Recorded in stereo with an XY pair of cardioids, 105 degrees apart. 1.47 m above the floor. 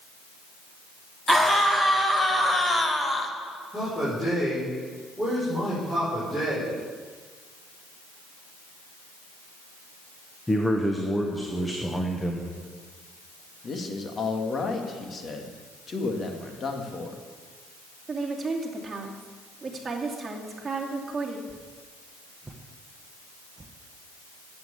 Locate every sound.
1.3 s a scream: 10° left, 4 m; by 3.3 s 30° left, 1.9 m
3.7 s a man speaking: 10° left, 5.5 m
10.5 s a man speaking: 5° left, 1.5 m
13.6 s a man speaking: 40° left, 2 m
18.1 s a woman speaking: 25° right, 2.5 m
21.5 s a whoosh: 20° right, 1.2 m